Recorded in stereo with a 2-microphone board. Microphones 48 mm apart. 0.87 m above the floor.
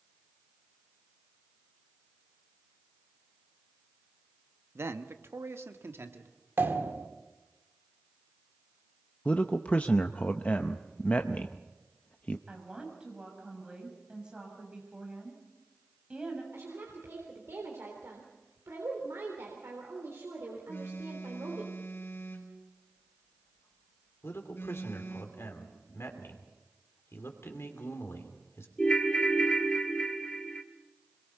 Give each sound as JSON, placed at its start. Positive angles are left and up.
{"t": 4.8, "sound": "a man speaking", "side_deg": -60, "distance_m": 1.1}
{"t": 6.6, "sound": "a pop", "side_deg": -55, "distance_m": 1.7}
{"t": 9.2, "sound": "a man speaking", "side_deg": 35, "distance_m": 0.7}
{"t": 12.5, "sound": "a woman speaking", "side_deg": -20, "distance_m": 6.5}
{"t": 16.5, "sound": "a woman speaking", "side_deg": -70, "distance_m": 3.5}
{"t": 20.7, "sound": "a phone buzzing", "side_deg": 55, "distance_m": 4.5}
{"t": 24.2, "sound": "a man speaking", "side_deg": 65, "distance_m": 3.0}
{"t": 28.8, "sound": "a ringtone", "side_deg": 20, "distance_m": 1.3}